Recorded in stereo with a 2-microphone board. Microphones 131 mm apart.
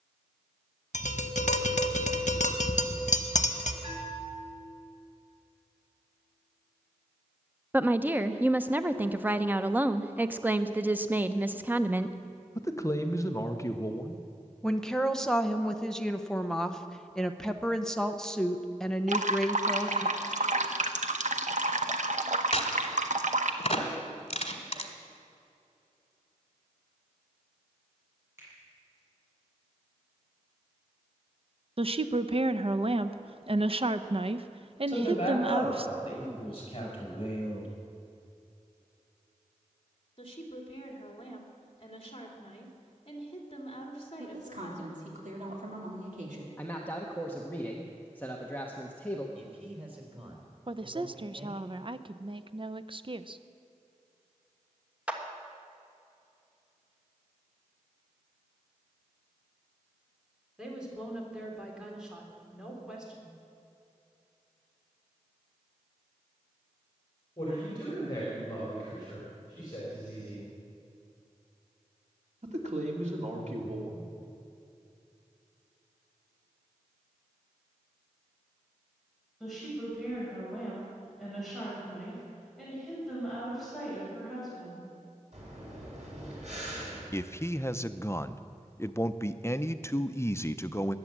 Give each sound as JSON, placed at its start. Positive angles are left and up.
{"t": 0.9, "sound": "tapping", "side_deg": 65, "distance_m": 0.9}
{"t": 3.8, "sound": "a bell", "side_deg": -50, "distance_m": 7.0}
{"t": 7.7, "sound": "a woman speaking", "side_deg": -15, "distance_m": 0.7}
{"t": 12.6, "sound": "a man speaking", "side_deg": 25, "distance_m": 0.9}
{"t": 14.6, "sound": "a woman speaking", "side_deg": 5, "distance_m": 0.9}
{"t": 19.1, "sound": "dripping", "side_deg": -65, "distance_m": 0.9}
{"t": 22.5, "sound": "a crack", "side_deg": 50, "distance_m": 1.5}
{"t": 28.4, "sound": "a finger snap", "side_deg": -20, "distance_m": 7.5}
{"t": 31.8, "sound": "a woman speaking", "side_deg": -45, "distance_m": 0.6}
{"t": 34.9, "sound": "a man speaking", "side_deg": 40, "distance_m": 5.5}
{"t": 40.2, "sound": "a woman speaking", "side_deg": 45, "distance_m": 2.5}
{"t": 44.2, "sound": "a woman speaking", "side_deg": -70, "distance_m": 3.0}
{"t": 46.6, "sound": "a man speaking", "side_deg": 15, "distance_m": 1.2}
{"t": 49.4, "sound": "a man speaking", "side_deg": -45, "distance_m": 3.5}
{"t": 50.7, "sound": "a woman speaking", "side_deg": -40, "distance_m": 0.6}
{"t": 55.1, "sound": "a clap", "side_deg": -10, "distance_m": 1.4}
{"t": 60.6, "sound": "a woman speaking", "side_deg": -5, "distance_m": 3.5}
{"t": 67.4, "sound": "a man speaking", "side_deg": 35, "distance_m": 4.5}
{"t": 72.4, "sound": "a man speaking", "side_deg": -60, "distance_m": 2.5}
{"t": 79.4, "sound": "a woman speaking", "side_deg": 0, "distance_m": 7.0}
{"t": 85.3, "sound": "breathing", "side_deg": -60, "distance_m": 5.0}
{"t": 87.1, "sound": "a man speaking", "side_deg": 20, "distance_m": 0.5}